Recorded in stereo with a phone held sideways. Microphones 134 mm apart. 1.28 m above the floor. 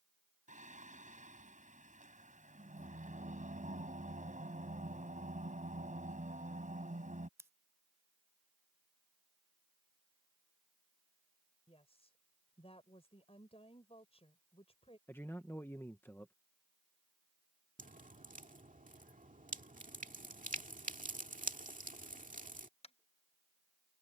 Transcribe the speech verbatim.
Yes, that was the undying vulture which preyed. I do not know what you mean, Philip.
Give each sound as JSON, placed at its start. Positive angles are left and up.
{"t": 0.5, "sound": "singing", "side_deg": -70}
{"t": 7.4, "sound": "scissors", "side_deg": -20}
{"t": 11.7, "sound": "a woman speaking", "side_deg": 45}
{"t": 15.1, "sound": "a man speaking", "side_deg": 20}
{"t": 17.8, "sound": "dripping", "side_deg": -80}
{"t": 22.8, "sound": "tapping", "side_deg": 50}